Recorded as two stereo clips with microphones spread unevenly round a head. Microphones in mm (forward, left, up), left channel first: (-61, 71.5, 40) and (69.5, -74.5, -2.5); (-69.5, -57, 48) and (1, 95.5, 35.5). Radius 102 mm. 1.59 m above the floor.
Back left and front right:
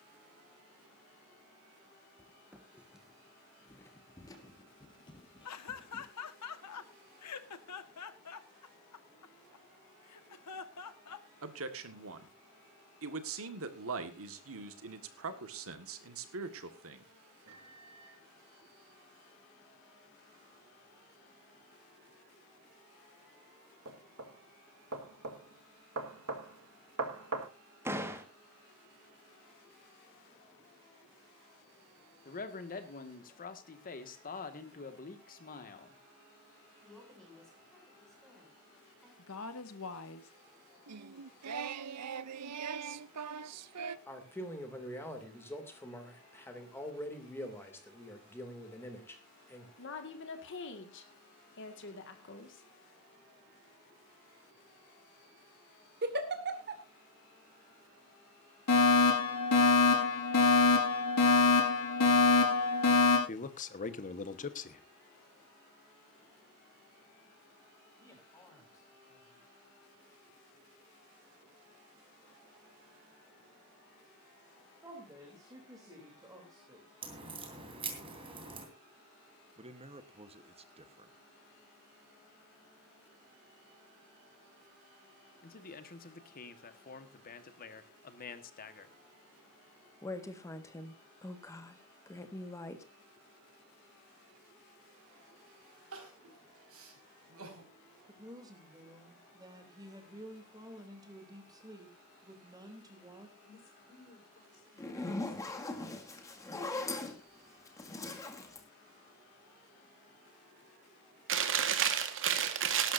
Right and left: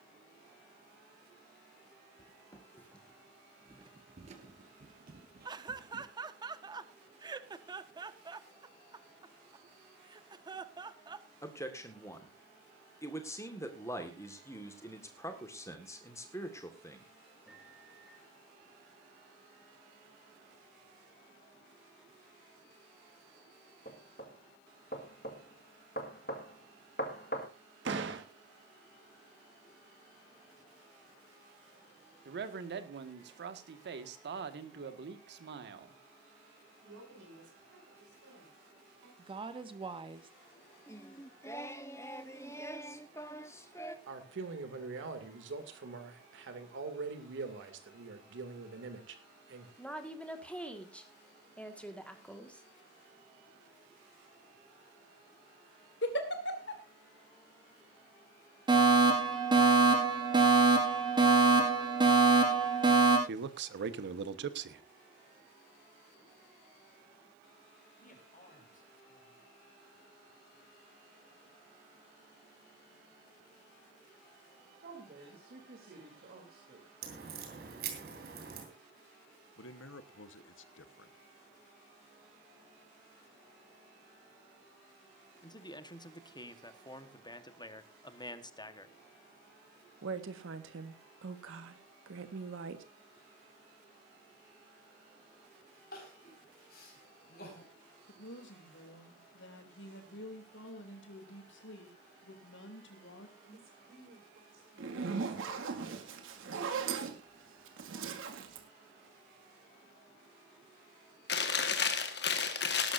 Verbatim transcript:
Objection one. It would seem that light is used in its proper sense in spiritual things. The Reverend Edwin's frosty face thawed into a bleak smile. The opening was quite disturbing. God is wise. Our feeling of unreality results from our having already realized that we are dealing with an image. And not even a page, answer the echoes. She looks a regular little gypsy. But in Mariposa, it's different. Into the entrance of the cave that formed the bandit lair, a man staggered. Where to find him? Oh God, grant me light. Supposing, though, that he had really fallen into a deep sleep, with none to walk his field.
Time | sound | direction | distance
2.2 | footsteps | 135° right | 1.8 m
5.5 | laughter | 130° left | 1.5 m
11.4 | a man speaking | 40° right | 1.7 m
17.5 | a microwave | 20° right | 1.9 m
23.9 | knocking | 70° right | 1.7 m
27.9 | a door slam | 35° left | 1.4 m
32.2 | a man speaking | 85° left | 1.8 m
36.8 | a woman speaking | 45° left | 6.5 m
39.2 | a woman speaking | 125° left | 1.6 m
40.9 | singing | 40° right | 0.6 m
44.1 | a man speaking | 55° left | 2.5 m
49.8 | a woman speaking | 165° left | 1.9 m
56.0 | a giggle | 85° right | 2 m
58.7 | a fire alarm | 130° left | 5.5 m
63.3 | a man speaking | 80° left | 1.2 m
68.0 | a man speaking | 155° right | 5.5 m
74.8 | a woman speaking | 25° left | 3.5 m
77.0 | a crack | 20° left | 3 m
79.6 | a man speaking | 115° right | 1.1 m
85.4 | a man speaking | straight behind | 1.4 m
90.0 | a woman speaking | 60° left | 1.6 m
95.9 | crying | 70° right | 4.5 m
98.1 | a woman speaking | 120° right | 3 m
103.4 | a woman speaking | 90° left | 8 m
104.8 | a zipper | 60° left | 2 m
111.3 | chewing | 75° right | 1.6 m